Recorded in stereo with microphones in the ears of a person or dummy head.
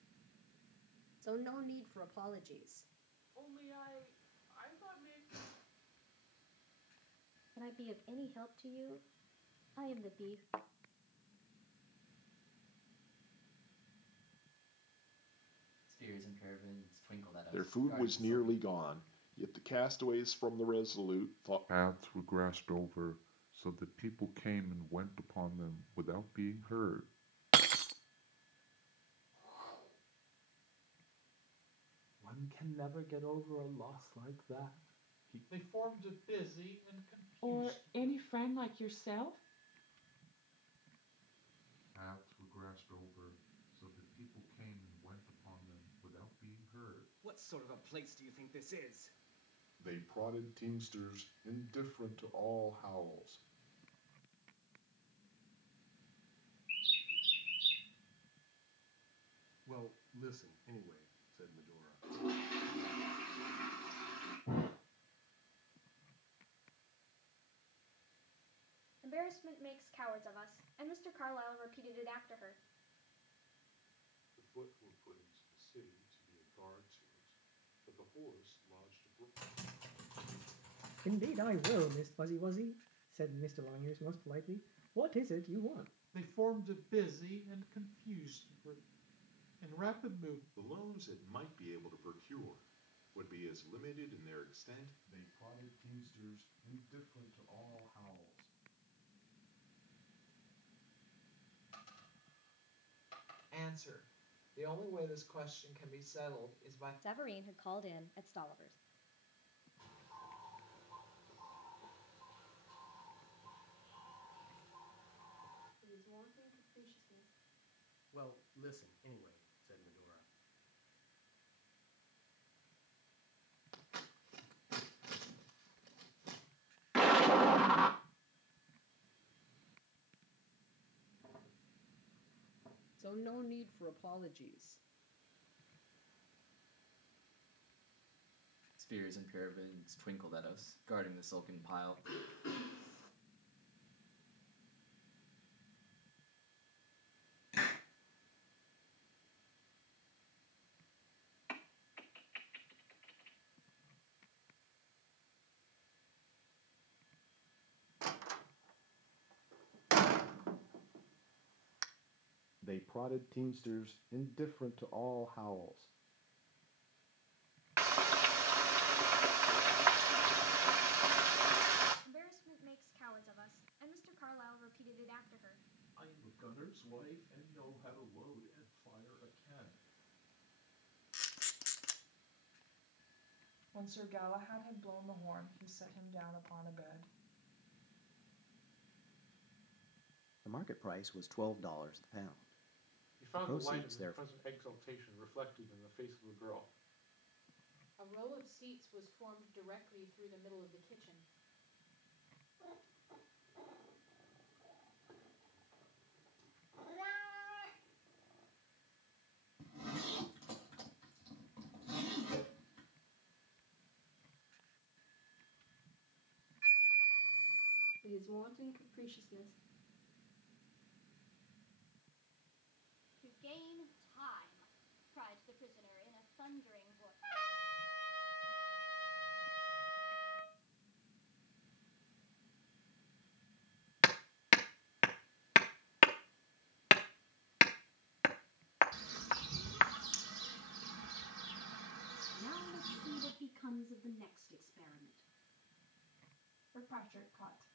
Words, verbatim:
So no need for apologies. Only I... I thought maybe... Can I be of any help to you? I am the beef. Spears and Curvins twinkled at us. Their food was nearly gone, yet the castaways from the Resolute thought paths were grassed over, so that people came and went upon them without being heard. One can never get over a loss like that. They formed a busy and confused... Or any friend like yourself? Paths were grassed over, so that people came and went upon them without being heard. What sort of a place do you think this is? They prodded teamsters, indifferent to all howls. Well, listen, anyway, said Medora. Embarrassment makes cowards of us, and Mister Carlyle repeated it after her. The foot were put into the city to be a guard's horse, but the horse lodged abroad. Indeed I will, Miss Fuzzy Wuzzy, said Mister Longears most politely. What is it you want? They formed a busy and confused group. In rapid move, the loans it might be able to procure would be as limited in their extent. They prodded teamsters, indifferent to all howls. Answer. The only way this question can be settled is by... Savareen had called in at Stolliver's. It is wanton capriciousness. Well, listen, anyway, said Medora. So no need for apologies. Spears and Curvins twinkled at us, guarding the silken pile. They prodded teamsters, indifferent to all howls. Embarrassment makes cowards of us, and Mister Carlyle repeated it after her. I am a gunner's wife and know how to load and fire a cannon. When Sir Galahad had blown the horn, he set him down upon a bed. The market price was twelve dollars the pound. He found the, the light in their present exaltation reflected in the face of the girl. A row of seats was formed directly through the middle of the kitchen. It is wanton capriciousness. To gain time, cried the prisoner in a thundering voice. Now let's see what becomes of the next experiment. For Patrick Cott,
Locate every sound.
1.2 s a woman speaking: 60° right (ahead or behind), 1.6 m
3.4 s a woman speaking: 20° left (ahead or behind), 5 m
5.3 s a whoosh: 45° left (ahead or behind), 2.5 m
7.6 s a woman speaking: 5° right (ahead or behind), 1.8 m
10.5 s a thud: 10° left (ahead or behind), 0.5 m
15.9 s a man speaking: 30° left (ahead or behind), 6.5 m
17.5 s a man speaking: 20° left (ahead or behind), 0.7 m
21.7 s a man speaking: 45° right (ahead or behind), 0.8 m
27.5 s breaking glass: 40° right (ahead or behind), 0.6 m
29.3 s a whoosh: 30° left (ahead or behind), 6 m
32.2 s a man speaking: 15° right (ahead or behind), 1.7 m
35.5 s a man speaking: 25° left (ahead or behind), 4.5 m
37.4 s a woman speaking: 25° left (ahead or behind), 1.1 m
41.9 s a man speaking: 10° left (ahead or behind), 7 m
47.2 s a man speaking: 60° right (ahead or behind), 1.2 m
49.8 s a man speaking: 55° right (ahead or behind), 2 m
56.7 s a bird: 40° left (ahead or behind), 4.5 m
59.7 s a man speaking: 75° right (ahead or behind), 1.8 m
62.0 s a toilet flushing: 10° left (ahead or behind), 4.5 m
64.5 s a thud: 35° left (ahead or behind), 4 m
69.0 s a woman speaking: 10° right (ahead or behind), 3 m
74.4 s a man speaking: 20° left (ahead or behind), 4 m
79.4 s typing on a keyboard: 20° left (ahead or behind), 6 m
81.0 s a man speaking: 45° right (ahead or behind), 0.9 m
86.1 s a man speaking: 60° right (ahead or behind), 1.5 m
90.6 s a man speaking: 50° right (ahead or behind), 2 m
95.0 s a man speaking: 20° left (ahead or behind), 7 m
101.7 s a dropped coin: 30° left (ahead or behind), 2.5 m
103.5 s a woman speaking: centre (ahead or behind), 3.5 m
107.0 s a woman speaking: 30° left (ahead or behind), 0.7 m
109.8 s a bird: 20° left (ahead or behind), 5 m
115.8 s a woman speaking: 30° left (ahead or behind), 4.5 m
118.1 s a man speaking: 45° left (ahead or behind), 2.0 m
123.7 s scissors: 55° right (ahead or behind), 2.0 m
126.9 s an explosion: centre (ahead or behind), 1.2 m
131.2 s a crack: 5° left (ahead or behind), 2.5 m
133.0 s a woman speaking: 30° left (ahead or behind), 0.7 m
138.8 s a man speaking: 65° right (ahead or behind), 1.7 m
142.0 s throat clearing: 65° left (ahead or behind), 1.6 m
147.5 s a hiss: 60° left (ahead or behind), 1.6 m
151.5 s a crack: 10° left (ahead or behind), 1.4 m
158.0 s a door slam: 70° right (ahead or behind), 0.6 m
162.6 s a man speaking: 5° left (ahead or behind), 0.6 m
167.8 s frying: 15° right (ahead or behind), 0.9 m
172.1 s a woman speaking: 65° right (ahead or behind), 1.8 m
176.0 s a woman speaking: 20° left (ahead or behind), 6.5 m
181.1 s a camera shutter: 60° left (ahead or behind), 0.8 m
183.7 s a woman speaking: 40° right (ahead or behind), 2.5 m
190.4 s a man speaking: 15° left (ahead or behind), 0.6 m
193.2 s a man speaking: 15° left (ahead or behind), 3 m
198.0 s a woman speaking: 15° right (ahead or behind), 3 m
202.6 s a cat meowing: 5° right (ahead or behind), 3 m
209.6 s a zipper: 25° left (ahead or behind), 6 m
212.3 s a cowbell: 35° left (ahead or behind), 3 m
216.6 s a flute: 15° right (ahead or behind), 0.7 m
218.0 s a woman speaking: 30° left (ahead or behind), 3 m
223.2 s a woman speaking: 25° left (ahead or behind), 1.8 m
227.2 s a trumpet: 5° left (ahead or behind), 3.5 m
234.0 s hammering: 35° left (ahead or behind), 0.7 m
238.9 s a bird: 70° right (ahead or behind), 2.0 m
242.3 s a woman speaking: 35° left (ahead or behind), 7.5 m
246.7 s a woman speaking: 40° left (ahead or behind), 7.5 m